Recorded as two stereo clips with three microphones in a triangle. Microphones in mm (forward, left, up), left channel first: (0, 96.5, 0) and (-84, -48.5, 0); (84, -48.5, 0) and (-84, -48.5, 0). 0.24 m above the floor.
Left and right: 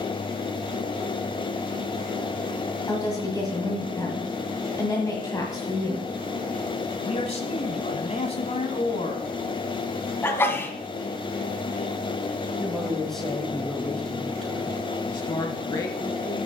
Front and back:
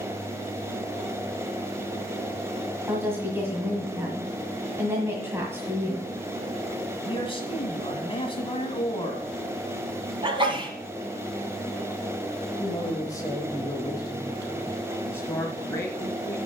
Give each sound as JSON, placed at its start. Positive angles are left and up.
{"t": 2.9, "sound": "a woman speaking", "azimuth_deg": 115, "distance_m": 1.7}
{"t": 7.0, "sound": "a man speaking", "azimuth_deg": 40, "distance_m": 1.5}
{"t": 10.2, "sound": "a sneeze", "azimuth_deg": 130, "distance_m": 1.9}
{"t": 12.6, "sound": "a man speaking", "azimuth_deg": -25, "distance_m": 1.4}
{"t": 15.1, "sound": "a man speaking", "azimuth_deg": 55, "distance_m": 1.0}